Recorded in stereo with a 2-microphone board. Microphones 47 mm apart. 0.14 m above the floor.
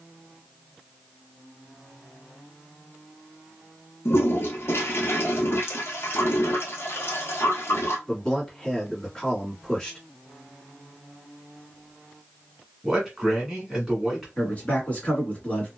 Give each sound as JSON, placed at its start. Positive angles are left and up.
{"t": 4.0, "sound": "a toilet flushing", "side_deg": 60, "distance_m": 0.9}
{"t": 8.1, "sound": "a man speaking", "side_deg": 10, "distance_m": 1.6}
{"t": 12.8, "sound": "a man speaking", "side_deg": -10, "distance_m": 1.5}
{"t": 14.4, "sound": "a man speaking", "side_deg": 30, "distance_m": 1.5}